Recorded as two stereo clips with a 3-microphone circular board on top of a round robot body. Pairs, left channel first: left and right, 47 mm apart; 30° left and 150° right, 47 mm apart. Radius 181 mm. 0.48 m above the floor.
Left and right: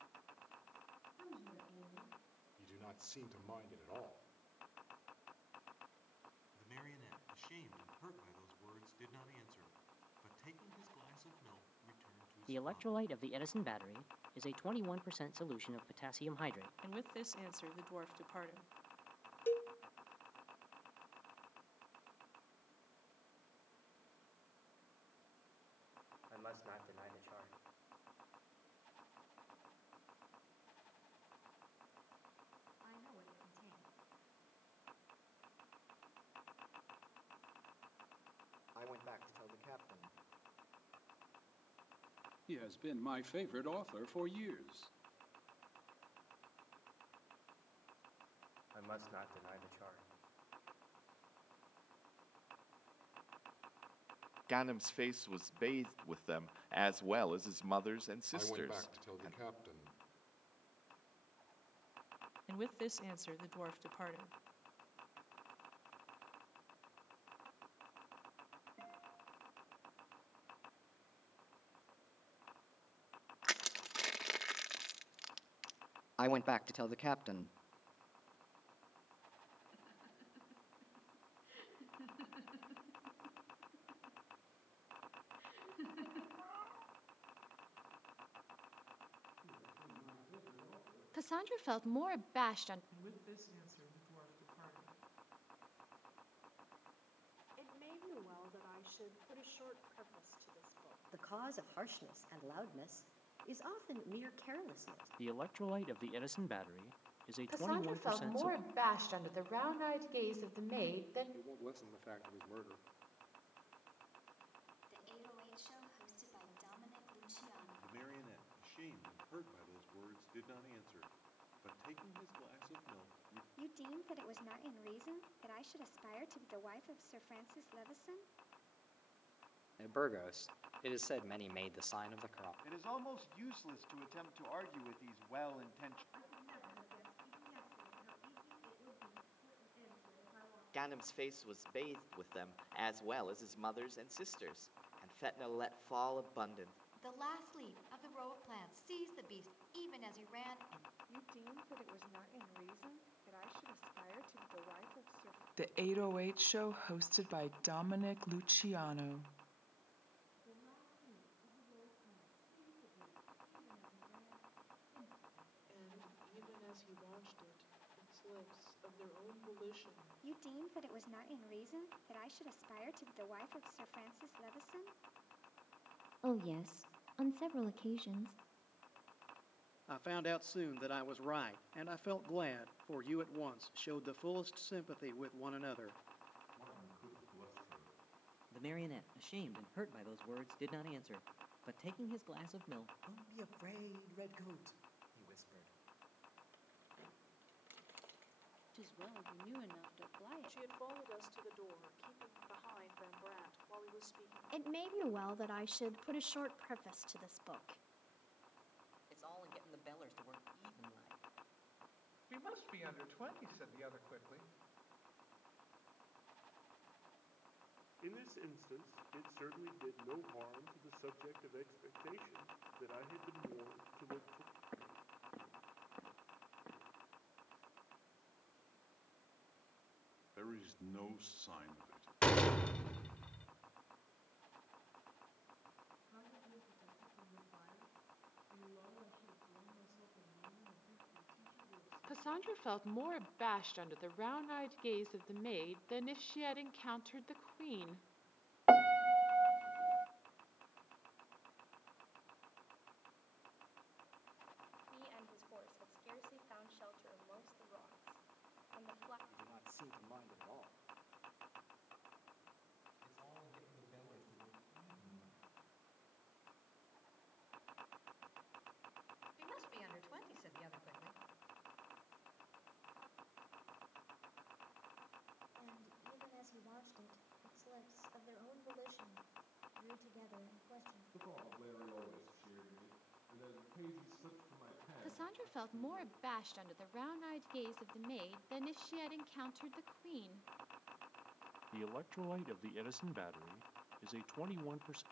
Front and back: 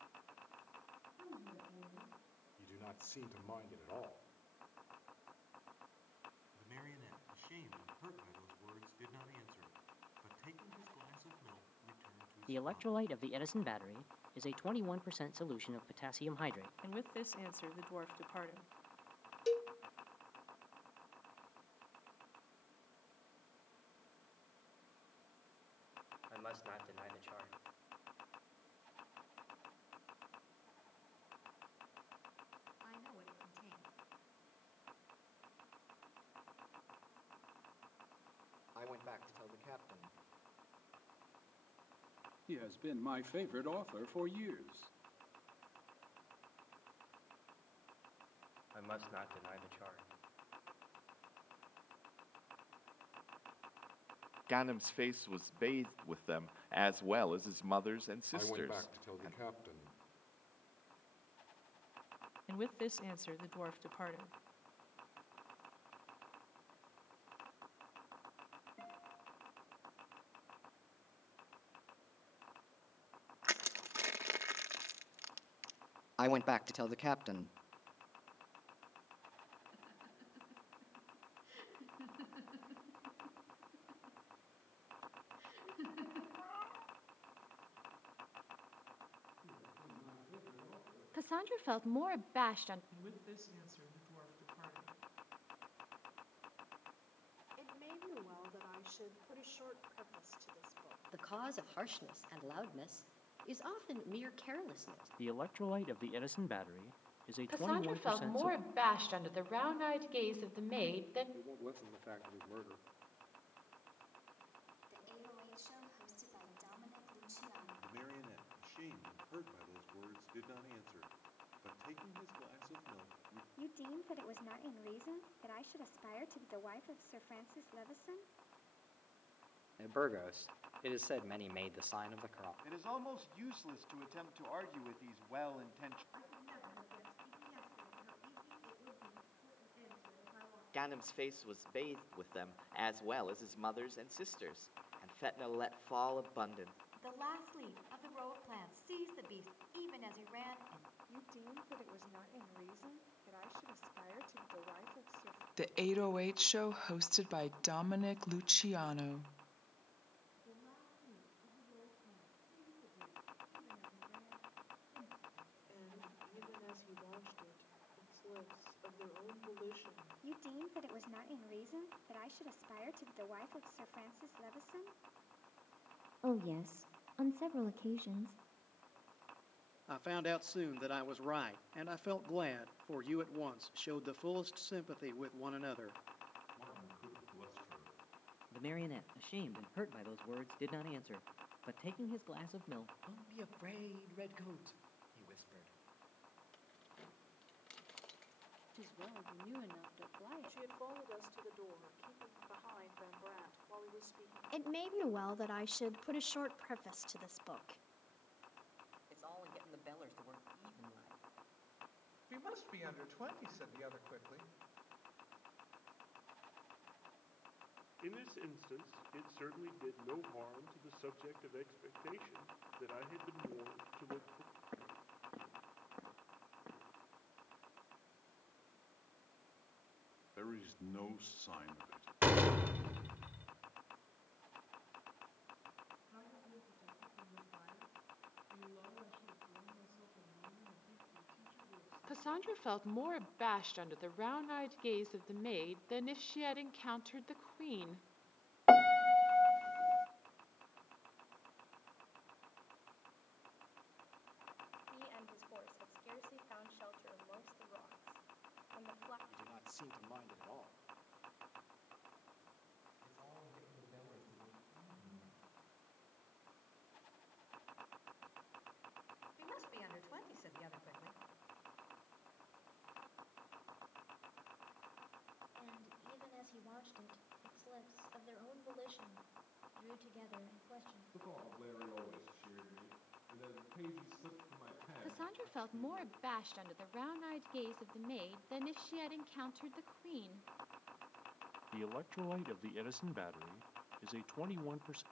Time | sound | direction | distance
1.2 | a woman speaking | straight behind | 8.5 m
2.6 | a man speaking | 15° right | 2.5 m
6.5 | a man speaking | 170° left | 3 m
12.5 | a man speaking | 55° left | 0.7 m
16.8 | a woman speaking | 15° right | 1.2 m
19.5 | a cowbell | 120° left | 0.9 m
26.3 | a man speaking | 70° right | 4 m
32.8 | a woman speaking | 60° right | 5.5 m
38.8 | a man speaking | 115° right | 3 m
42.5 | a man speaking | 175° right | 1.1 m
48.7 | a man speaking | 90° right | 3 m
54.5 | a man speaking | 140° right | 0.7 m
58.3 | a man speaking | 15° right | 2.5 m
62.5 | a woman speaking | 10° right | 0.9 m
68.8 | a guitar | 40° right | 4.5 m
73.4 | crushing | 175° right | 1.3 m
76.2 | a man speaking | 120° left | 0.7 m
79.7 | laughter | 140° right | 8.5 m
86.4 | a cat meowing | 40° right | 1.2 m
89.4 | a man speaking | 120° right | 10 m
91.1 | a woman speaking | 170° right | 0.9 m
92.9 | a woman speaking | 120° right | 7 m
97.6 | a woman speaking | 130° right | 3 m
101.1 | a woman speaking | 85° right | 2.0 m
105.2 | a man speaking | 30° left | 0.7 m
107.5 | a woman speaking | 90° right | 3 m
111.3 | a man speaking | straight behind | 1.5 m
114.9 | a woman speaking | 160° right | 6 m
117.8 | a man speaking | 160° right | 1.9 m
123.6 | a woman speaking | 5° right | 1.9 m
129.8 | a man speaking | 165° left | 1.2 m
132.6 | a man speaking | 150° left | 1.4 m
136.1 | a woman speaking | 125° right | 9.5 m
140.7 | a man speaking | 35° left | 1.3 m
147.0 | a woman speaking | 170° left | 2.5 m
151.1 | a woman speaking | 150° right | 2 m
155.6 | a woman speaking | 80° right | 0.9 m
160.4 | a woman speaking | 55° right | 7.5 m
165.7 | a woman speaking | 10° right | 3 m
170.2 | a woman speaking | 170° right | 1.9 m
176.2 | a woman speaking | 160° right | 1.0 m
179.9 | a man speaking | 145° left | 0.8 m
186.6 | a man speaking | 65° right | 7 m
188.5 | a man speaking | 20° right | 0.8 m
193.1 | a man speaking | 95° right | 3 m
196.5 | keys jangling | 45° right | 3 m
198.7 | a woman speaking | 165° right | 1.6 m
200.5 | a woman speaking | 175° left | 1.9 m
204.5 | a woman speaking | 45° right | 1.1 m
209.1 | a man speaking | 175° left | 2.5 m
212.3 | a woman speaking | 145° right | 3.5 m
218.0 | a man speaking | 95° right | 2.5 m
223.4 | footsteps | 150° right | 2.5 m
230.4 | a man speaking | 25° right | 1.9 m
232.2 | a door slam | 160° left | 1.2 m
236.1 | a woman speaking | 105° right | 9.5 m
242.1 | a woman speaking | 65° left | 1.1 m
248.7 | a piano | 40° right | 0.7 m
254.9 | a woman speaking | 20° right | 3 m
259.3 | a man speaking | 65° right | 2 m
263.0 | a man speaking | 170° right | 6.5 m
269.4 | a woman speaking | 10° right | 4.5 m
275.6 | a woman speaking | 90° right | 3.5 m
281.1 | a man speaking | 80° right | 5.5 m
285.0 | a woman speaking | 155° right | 1.2 m
291.7 | a man speaking | 125° right | 0.8 m